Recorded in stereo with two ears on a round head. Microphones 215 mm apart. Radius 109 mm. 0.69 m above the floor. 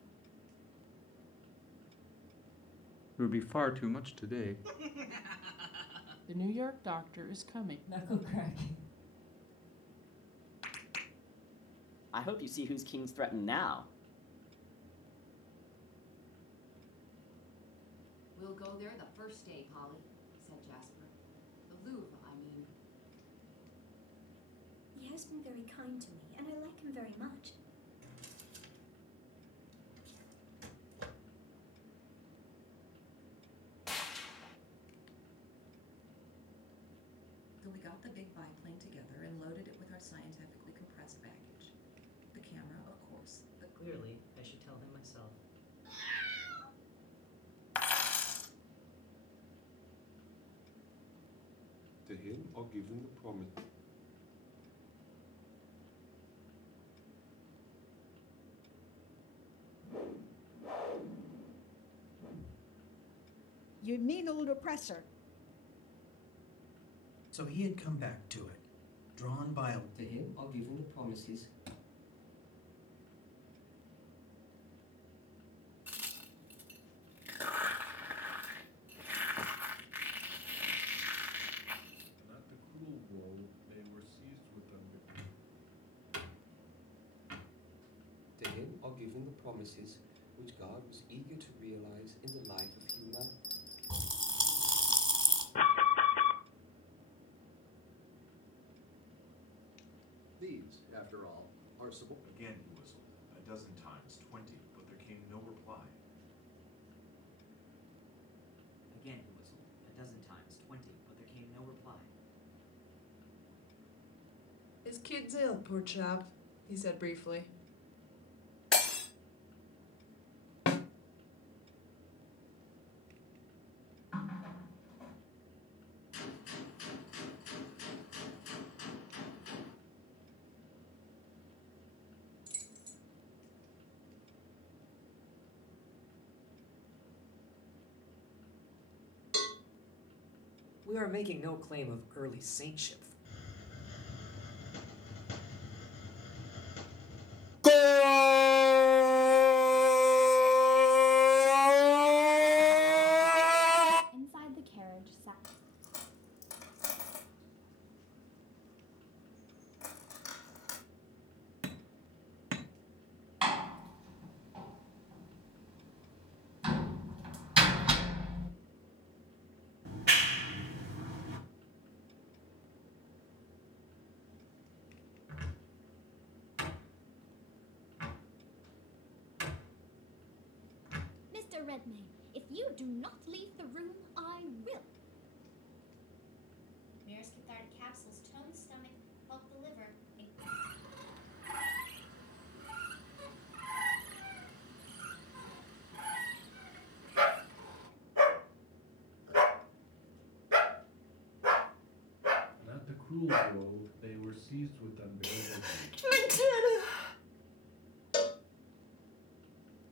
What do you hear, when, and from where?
3.2 s a man speaking: 10° left (ahead or behind), 0.6 m; by 4.5 s 5° right (ahead or behind), 1.1 m
4.6 s laughter: 60° right (ahead or behind), 1.6 m
6.3 s a woman speaking: 20° right (ahead or behind), 0.6 m
7.9 s a crack: 25° left (ahead or behind), 6.5 m
12.1 s a man speaking: 15° left (ahead or behind), 0.7 m
18.4 s a woman speaking: 20° left (ahead or behind), 6 m
24.9 s a woman speaking: 50° right (ahead or behind), 1.8 m
28.0 s a drawer: 55° right (ahead or behind), 1.6 m
33.9 s a gunshot: centre (ahead or behind), 0.8 m
37.6 s a woman speaking: 40° left (ahead or behind), 4 m
43.8 s a man speaking: 15° left (ahead or behind), 6.5 m
45.9 s a cat meowing: 65° right (ahead or behind), 2.5 m
47.8 s a dropped coin: 10° left (ahead or behind), 1.1 m
52.1 s a man speaking: 5° right (ahead or behind), 1.4 m
53.6 s a snare drum: 15° right (ahead or behind), 1.1 m
59.8 s a whoosh: centre (ahead or behind), 2 m
63.8 s a woman speaking: 30° left (ahead or behind), 0.5 m
67.3 s a man speaking: 40° left (ahead or behind), 1.7 m
70.0 s a man speaking: 30° left (ahead or behind), 4.5 m
71.7 s a thud: 55° right (ahead or behind), 4.5 m
75.9 s a crack: 10° right (ahead or behind), 0.8 m
82.2 s a man speaking: 50° right (ahead or behind), 2.5 m
85.1 s a cupboard door: 60° right (ahead or behind), 1.6 m
88.4 s a man speaking: 40° right (ahead or behind), 2 m
92.3 s a bell: 20° left (ahead or behind), 2.5 m
93.9 s a pop: 20° right (ahead or behind), 1.9 m
95.5 s an alarm: 30° left (ahead or behind), 0.8 m
100.4 s a man speaking: 50° right (ahead or behind), 1.6 m
102.2 s a man speaking: 5° left (ahead or behind), 6.5 m
108.9 s a man speaking: 5° left (ahead or behind), 6 m
114.8 s a woman speaking: 35° left (ahead or behind), 1.9 m
118.7 s breaking glass: 5° left (ahead or behind), 6 m
120.7 s a snare drum: 45° left (ahead or behind), 1.5 m
124.1 s a running tap: centre (ahead or behind), 2.5 m
126.1 s a gunshot: 35° left (ahead or behind), 4 m
132.5 s keys jangling: 20° right (ahead or behind), 1.5 m
139.3 s a cowbell: 80° right, 2 m
140.8 s a man speaking: 15° left (ahead or behind), 1.4 m
143.2 s a hiss: 30° left (ahead or behind), 4 m
147.6 s a shout: centre (ahead or behind), 0.6 m
154.1 s a woman speaking: 20° right (ahead or behind), 1.0 m
155.4 s a dropped coin: 15° left (ahead or behind), 1.7 m
161.6 s hammering: 55° right (ahead or behind), 1.2 m
163.4 s a door slam: 25° right (ahead or behind), 3.5 m
169.8 s a clap: 45° right (ahead or behind), 1.6 m
175.3 s a cupboard door: 60° right (ahead or behind), 2.5 m
181.3 s a woman speaking: 25° right (ahead or behind), 0.5 m
187.1 s a woman speaking: 40° left (ahead or behind), 5 m
190.4 s a squeak: 40° right (ahead or behind), 1.0 m
197.2 s a dog barking: 75° right (ahead or behind), 2.5 m
202.6 s a man speaking: 45° right (ahead or behind), 2.5 m
205.2 s a sneeze: 5° right (ahead or behind), 2 m
208.1 s a cowbell: 20° left (ahead or behind), 0.6 m